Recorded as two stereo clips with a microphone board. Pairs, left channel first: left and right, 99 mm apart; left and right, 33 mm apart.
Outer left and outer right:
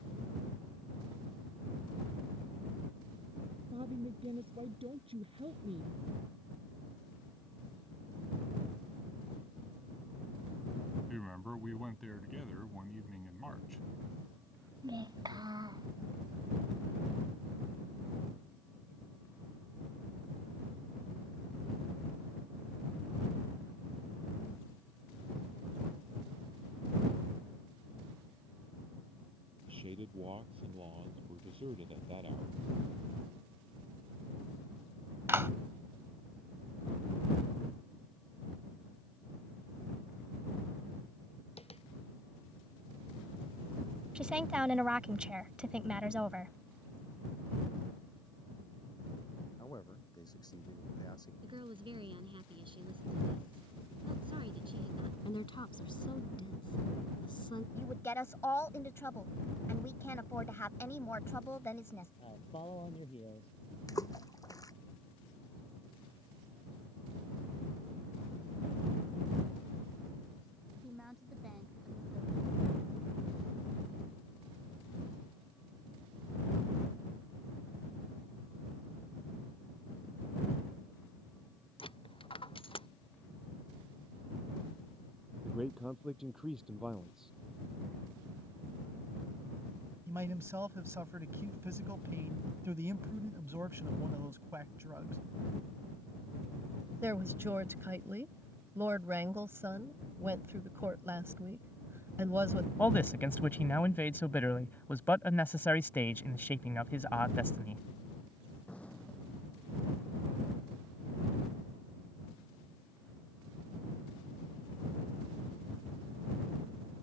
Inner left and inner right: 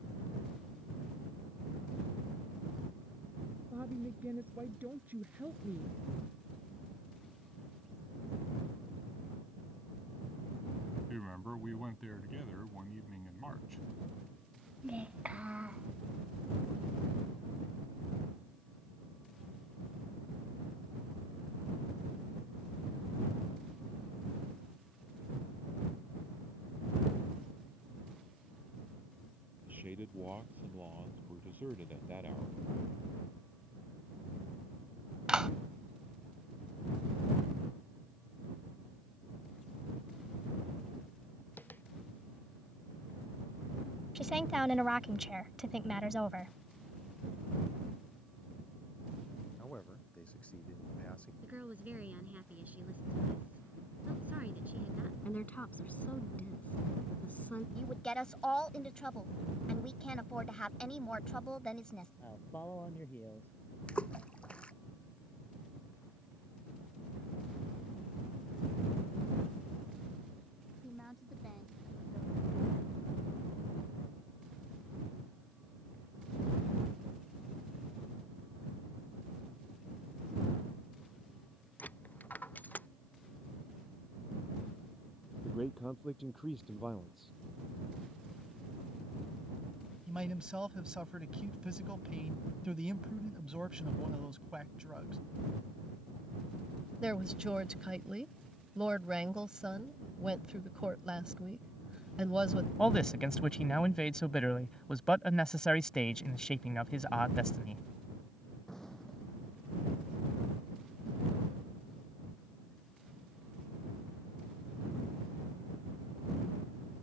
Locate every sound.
3.7 s a woman speaking: 70° right (ahead or behind)
11.1 s a man speaking: centre (ahead or behind)
14.8 s a child speaking: 45° right (ahead or behind)
29.7 s a man speaking: 70° right (ahead or behind)
35.3 s a clap: 25° right (ahead or behind)
41.6 s tapping: 85° left
44.1 s a woman speaking: 10° right (ahead or behind)
49.6 s a man speaking: 40° left (ahead or behind)
51.4 s a woman speaking: 60° right (ahead or behind)
55.2 s a woman speaking: 55° left (ahead or behind)
57.8 s a woman speaking: 25° left (ahead or behind)
62.2 s a man speaking: 70° left (ahead or behind)
63.9 s a splash: 35° left (ahead or behind)
70.8 s a woman speaking: centre (ahead or behind)
81.8 s a dropped coin: 60° left (ahead or behind)
85.4 s a man speaking: 5° right (ahead or behind)
90.1 s a man speaking: 25° right (ahead or behind)
97.0 s a woman speaking: 25° right (ahead or behind)
102.8 s a man speaking: 20° left (ahead or behind)
108.7 s an explosion: 10° left (ahead or behind)